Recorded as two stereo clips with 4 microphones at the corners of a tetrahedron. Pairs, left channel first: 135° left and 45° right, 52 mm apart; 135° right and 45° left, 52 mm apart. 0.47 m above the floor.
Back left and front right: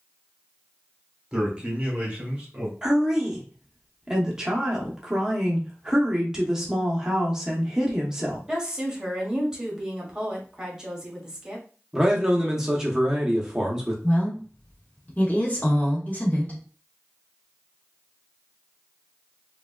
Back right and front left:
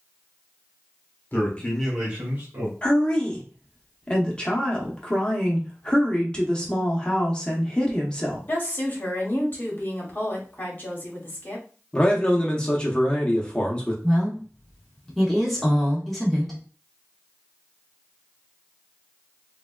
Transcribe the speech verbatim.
Their accumulations of "Hurry!" and the child, crying, hurried to the small house and hid himself. Just suit her, and you too, being a poet, cried Josie with a skip. But I have known them in such a variety of forms with... Well, it is all, isn't it?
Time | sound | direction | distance
1.3 | a man speaking | 115° right | 1.1 m
2.8 | a woman speaking | 100° right | 0.8 m
8.5 | a woman speaking | 110° right | 1.0 m
11.9 | a man speaking | 100° right | 0.7 m
14.0 | a woman speaking | 140° left | 0.8 m